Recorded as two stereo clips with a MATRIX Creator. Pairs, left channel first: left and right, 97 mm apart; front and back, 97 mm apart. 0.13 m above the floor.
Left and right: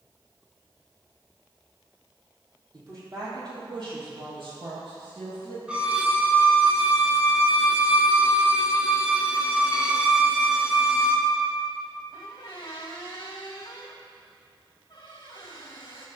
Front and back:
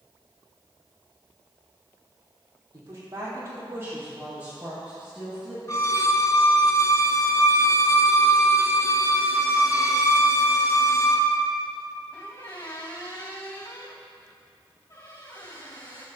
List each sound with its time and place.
2.7 s a woman speaking: 135° right, 4 m; by 5.6 s 90° right, 4 m
5.7 s a violin: 20° right, 1.2 m
12.1 s a squeak: 45° left, 2.5 m